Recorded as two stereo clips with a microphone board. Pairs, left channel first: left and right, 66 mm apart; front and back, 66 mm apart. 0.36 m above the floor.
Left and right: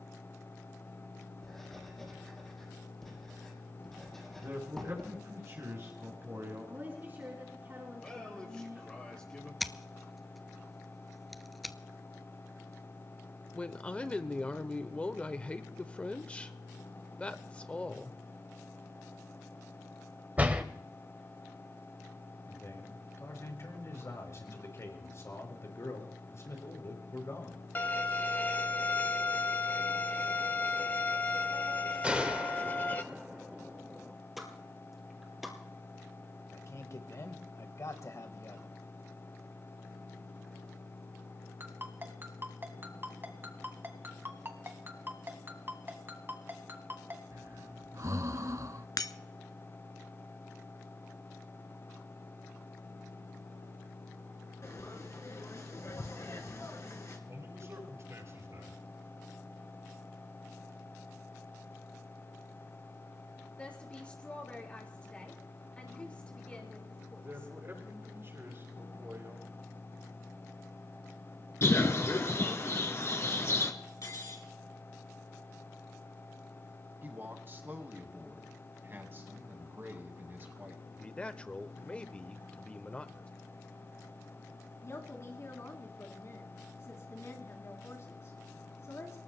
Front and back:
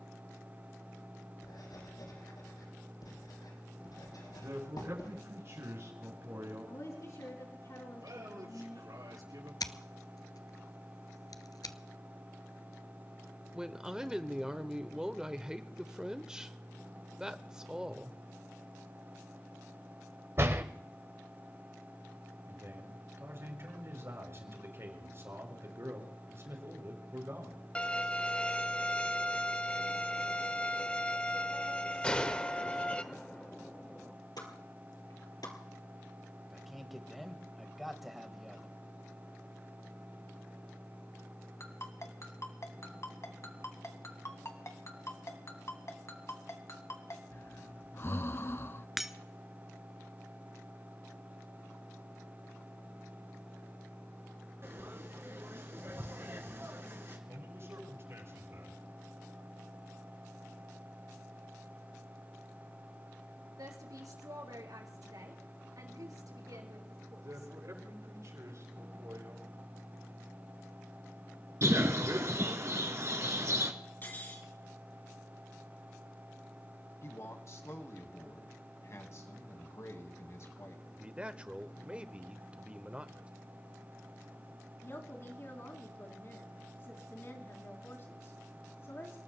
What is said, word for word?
There's empty features for you. Always be sure that the pedal is well, if she cries, give him. When I'm in the army, won't I hate the French? That's all. Okay. Tarzan turned his eyes into the cave and saw that the girl and Smith Oldwood were gone. Get in, I've got to have the other. There's to be strawberry ice today, and goose to begin with. Yes, every feature is for you. He walked slowly aboard, handsome and grave in his white. Be natural, maybe be monotonous. Milk will be here long before the men, since the men have no horses. So let's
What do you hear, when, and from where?
1.4 s writing: 5° left, 7 m
4.4 s a man speaking: 135° right, 5 m
6.7 s a woman speaking: 30° right, 5 m
8.0 s a man speaking: 165° left, 6.5 m
9.6 s scissors: straight ahead, 0.9 m
13.5 s a woman speaking: 120° left, 0.9 m
20.4 s a door slam: 150° right, 1.4 m
22.5 s a man speaking: 135° left, 5.5 m
27.8 s a violin: 55° left, 0.7 m
32.0 s a gunshot: 50° right, 0.9 m
34.4 s a pop: straight ahead, 3 m
36.5 s a man speaking: 95° left, 1.7 m
41.6 s a ringtone: 35° right, 2 m
47.3 s breathing: 50° right, 0.7 m
49.0 s breaking glass: 95° left, 0.7 m
54.6 s frying: 130° left, 2.5 m
57.3 s a man speaking: 135° right, 7.5 m
63.6 s a woman speaking: 160° left, 5.5 m
67.2 s a man speaking: 140° right, 8 m
71.6 s a bird: 135° left, 1.8 m
74.0 s cutlery clinking: 55° left, 3.5 m
77.0 s a man speaking: 35° right, 2.5 m
80.9 s a man speaking: 135° left, 0.9 m
84.8 s a woman speaking: 45° left, 3.5 m